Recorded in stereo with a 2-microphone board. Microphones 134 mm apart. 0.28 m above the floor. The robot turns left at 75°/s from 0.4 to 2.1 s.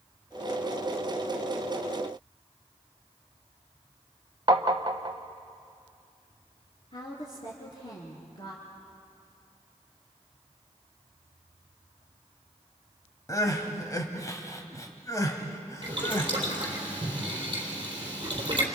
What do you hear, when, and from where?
4.5 s tapping: 35° right (ahead or behind), 1.0 m
6.9 s a woman speaking: 45° left (ahead or behind), 4 m
13.3 s crying: 25° left (ahead or behind), 2.0 m
15.8 s boiling: 35° right (ahead or behind), 4 m